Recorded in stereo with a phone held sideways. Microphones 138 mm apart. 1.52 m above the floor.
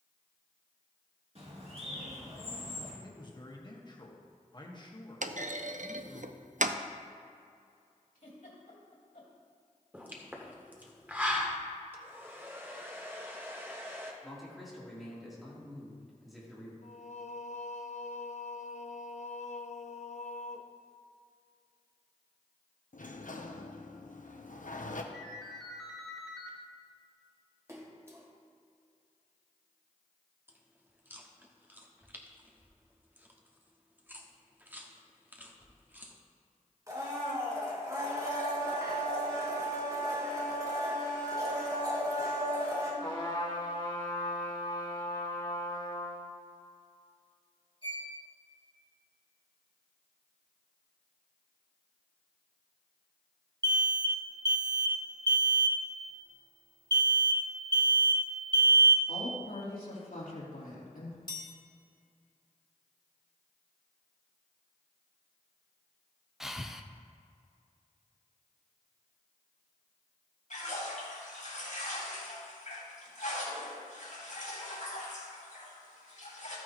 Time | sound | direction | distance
1.4 | a bird | 45° right (ahead or behind) | 4.5 m
3.0 | a man speaking | 35° left (ahead or behind) | 1.6 m
5.2 | a clunk | 65° right (ahead or behind) | 0.5 m
8.2 | a giggle | 65° left (ahead or behind) | 3 m
9.9 | a pop | 10° right (ahead or behind) | 1.5 m
11.9 | a hair dryer | 15° right (ahead or behind) | 1.2 m
14.2 | a man speaking | centre (ahead or behind) | 3.5 m
16.8 | singing | 55° left (ahead or behind) | 0.6 m
22.9 | a sliding door | 70° left (ahead or behind) | 0.8 m
25.1 | a ringtone | centre (ahead or behind) | 1.8 m
27.7 | a splash | 20° right (ahead or behind) | 1.4 m
30.5 | chewing | 15° right (ahead or behind) | 1.1 m
36.9 | a blender | 25° right (ahead or behind) | 2.0 m
43.0 | a trumpet | 35° left (ahead or behind) | 1.7 m
47.8 | a violin | 35° left (ahead or behind) | 3 m
53.6 | an alarm | 30° right (ahead or behind) | 0.6 m
59.1 | a woman speaking | 85° left | 3.5 m
61.3 | a chime | 30° left (ahead or behind) | 1.7 m
66.4 | breathing | 5° right (ahead or behind) | 0.5 m
70.5 | a splash | 70° left (ahead or behind) | 3.5 m